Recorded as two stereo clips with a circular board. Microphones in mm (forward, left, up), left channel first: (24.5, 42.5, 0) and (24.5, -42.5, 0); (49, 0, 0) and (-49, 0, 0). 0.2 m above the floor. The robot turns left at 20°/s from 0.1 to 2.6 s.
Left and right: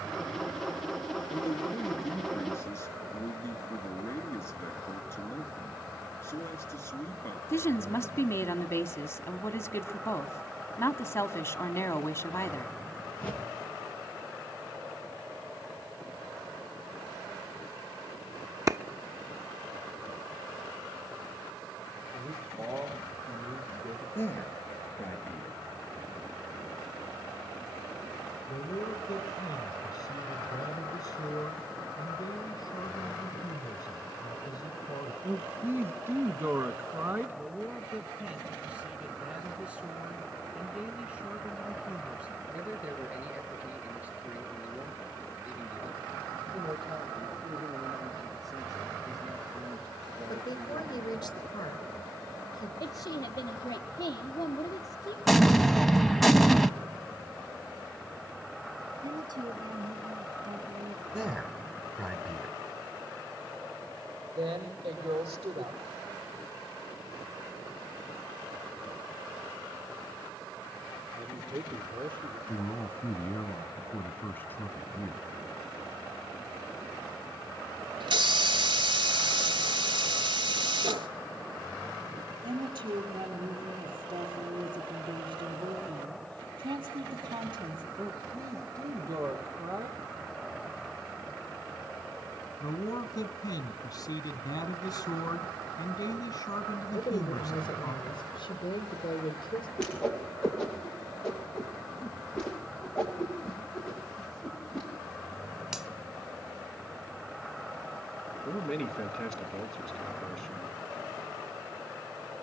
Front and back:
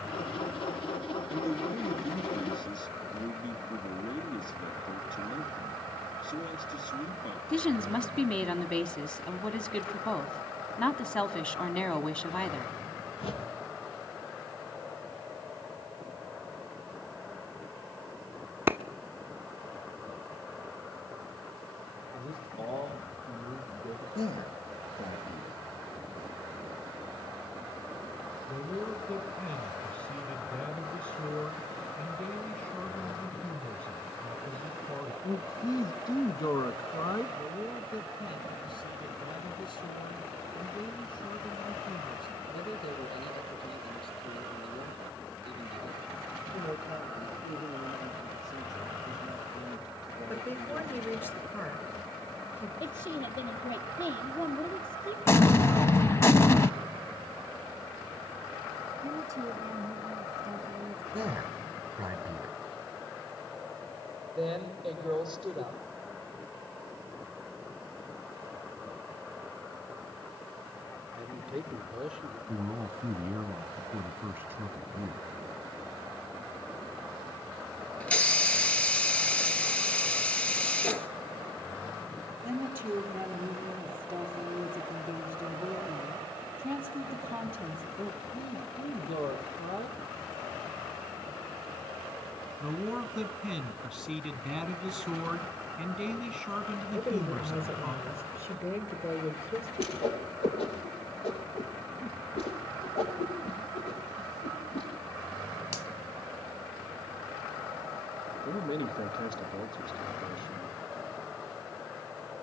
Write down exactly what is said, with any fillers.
Engineering influences will be for the radius vector to lengthen, so as to sweep up. Decisions must be made on the basis of what is good for both, not the selfish or narrow wish of either. Yeah. The little foot hand proceeded down to the store, and Bailey shrugged over humorously after the party. Oh, please do, Dora cried. The little foot hand proceeded down to the store, and Bailey shrugged over humorously. Whether there were any equity in the security renewal, even given immortality, living in the nineteenth century, was not warranted. But before they reached the park, if she had been a great queen, one would have excused her. Then the two of them moved stealthily. There, cried Peter. Then a girl stood up. Having taken possession of it. They were all through the airlock before the first truck appeared. Then the two of them, moving as stealthily as if engaged in burglary, transferred the contents. Oh, please do, Dora cried. The Warfed Pen proceeded that of the sword, and daily sharpened the humors of the couple. She begged that they would kiss. There were many fantastic answers to the question.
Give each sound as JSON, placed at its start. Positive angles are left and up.
{"t": 1.3, "sound": "a man speaking", "azimuth_deg": 55, "distance_m": 2.5}
{"t": 7.5, "sound": "a woman speaking", "azimuth_deg": 70, "distance_m": 1.1}
{"t": 13.2, "sound": "a whoosh", "azimuth_deg": 15, "distance_m": 3.5}
{"t": 18.7, "sound": "a clap", "azimuth_deg": -120, "distance_m": 1.1}
{"t": 22.1, "sound": "a man speaking", "azimuth_deg": -40, "distance_m": 6.0}
{"t": 24.1, "sound": "a man speaking", "azimuth_deg": 25, "distance_m": 4.0}
{"t": 28.5, "sound": "a man speaking", "azimuth_deg": 75, "distance_m": 1.9}
{"t": 35.2, "sound": "a man speaking", "azimuth_deg": -35, "distance_m": 1.6}
{"t": 37.4, "sound": "a man speaking", "azimuth_deg": -15, "distance_m": 2.5}
{"t": 42.5, "sound": "a man speaking", "azimuth_deg": -20, "distance_m": 3.0}
{"t": 46.5, "sound": "a man speaking", "azimuth_deg": -45, "distance_m": 4.5}
{"t": 50.3, "sound": "a woman speaking", "azimuth_deg": 65, "distance_m": 3.0}
{"t": 52.8, "sound": "a woman speaking", "azimuth_deg": 40, "distance_m": 4.0}
{"t": 55.3, "sound": "an explosion", "azimuth_deg": 0, "distance_m": 1.0}
{"t": 59.0, "sound": "a woman speaking", "azimuth_deg": -115, "distance_m": 3.5}
{"t": 61.1, "sound": "a man speaking", "azimuth_deg": -150, "distance_m": 1.1}
{"t": 64.3, "sound": "a woman speaking", "azimuth_deg": -90, "distance_m": 6.0}
{"t": 71.2, "sound": "a man speaking", "azimuth_deg": -100, "distance_m": 3.0}
{"t": 72.5, "sound": "a man speaking", "azimuth_deg": 130, "distance_m": 1.4}
{"t": 78.0, "sound": "a hiss", "azimuth_deg": -75, "distance_m": 1.0}
{"t": 82.4, "sound": "a woman speaking", "azimuth_deg": -110, "distance_m": 5.5}
{"t": 88.0, "sound": "a man speaking", "azimuth_deg": -35, "distance_m": 5.5}
{"t": 92.6, "sound": "a man speaking", "azimuth_deg": 90, "distance_m": 2.0}
{"t": 96.9, "sound": "a woman speaking", "azimuth_deg": 60, "distance_m": 3.0}
{"t": 99.8, "sound": "a whoosh", "azimuth_deg": 10, "distance_m": 8.0}
{"t": 105.7, "sound": "a finger snap", "azimuth_deg": -160, "distance_m": 1.5}
{"t": 108.5, "sound": "a man speaking", "azimuth_deg": 5, "distance_m": 2.0}